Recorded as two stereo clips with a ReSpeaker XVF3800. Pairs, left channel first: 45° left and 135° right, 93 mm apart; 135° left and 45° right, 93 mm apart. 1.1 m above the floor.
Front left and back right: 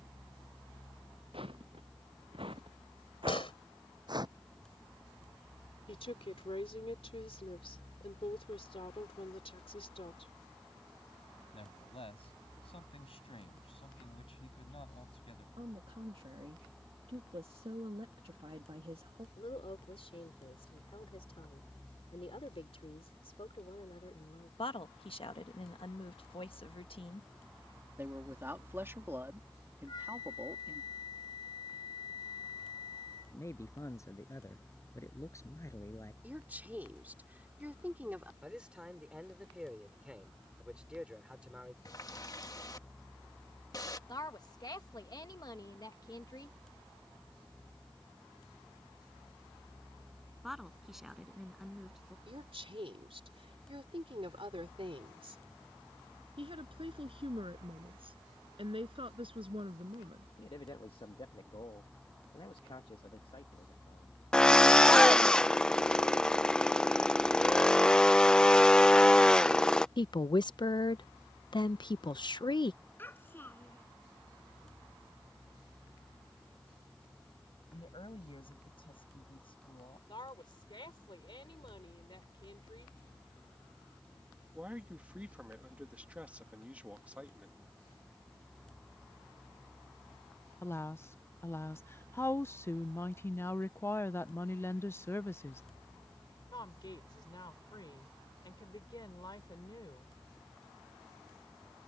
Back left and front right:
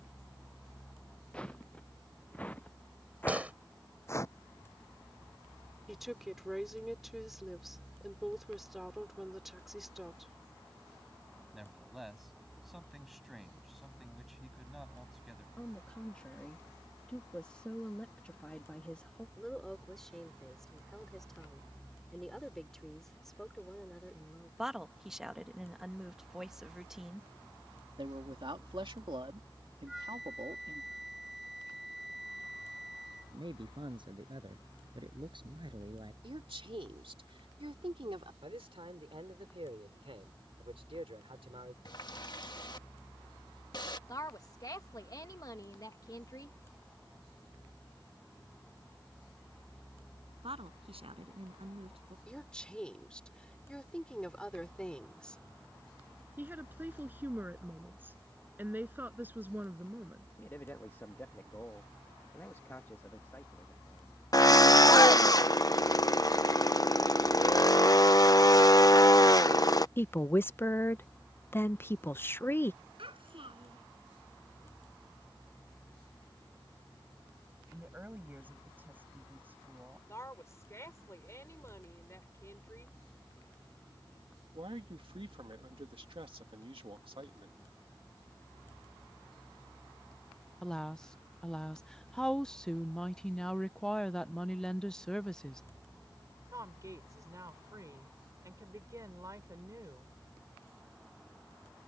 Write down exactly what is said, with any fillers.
He took it, raising it to his lips, and both were startled when the taxi stopped. Nevertheless, something strange, something which he could not altogether... On the contrary, Duke was so electrified by his whole... Little Oak was shamefaced and held his tongue, and the other big trees spoke to one another in low... Bottle, he shouted in an unmoved voice of routine. They were without flesh or blood, impalpable, and... It may be fun, said the other, but it looks mightily like... You're changed. You're thinking of... By this time, the end of the period came, at which Deirdre had to marry... There was scarcely any money in that country. Bottle, he shouted in an unmoved voice. You're changed. You're thinking of other things. He had a playful humor at moments, and they thought this was one of the moments. He had evidently some definite goal, and I was conscious of excitement at the time. People whispered, then people shrieked. In the early years of the Tuskegee School, there was scarcely any money in that country. Why are you freed from it under the stress of unusual excitement? Alas, alas, how soon might he now require that moneylender's services? Tom Gates is now free, and can begin life anew.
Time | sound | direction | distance
1.3 | footsteps | 145° right | ?
3.3 | a gunshot | 30° left | ?
5.9 | a woman speaking | 40° left | ?
11.5 | a man speaking | 45° left | ?
15.6 | a woman speaking | 150° right | ?
19.4 | a woman speaking | 50° left | ?
24.6 | a woman speaking | 40° left | ?
28.0 | a man speaking | 70° right | ?
29.9 | a flute | 40° left | ?
33.3 | a man speaking | 10° right | ?
36.2 | a woman speaking | 65° right | ?
38.4 | a man speaking | 55° right | ?
41.9 | a running tap | 95° left | ?
44.1 | a woman speaking | 85° left | ?
50.4 | a woman speaking | 50° right | ?
52.3 | a woman speaking | 145° right | ?
56.4 | a woman speaking | 115° right | ?
60.4 | a man speaking | 70° left | ?
64.3 | a drill | 120° left | ?
70.0 | a woman speaking | 70° left | ?
73.0 | a child speaking | 25° right | ?
77.7 | a woman speaking | 25° left | ?
80.1 | a woman speaking | 75° left | ?
84.5 | a man speaking | 60° right | ?
90.6 | a woman speaking | 60° left | ?
96.5 | a woman speaking | 5° left | ?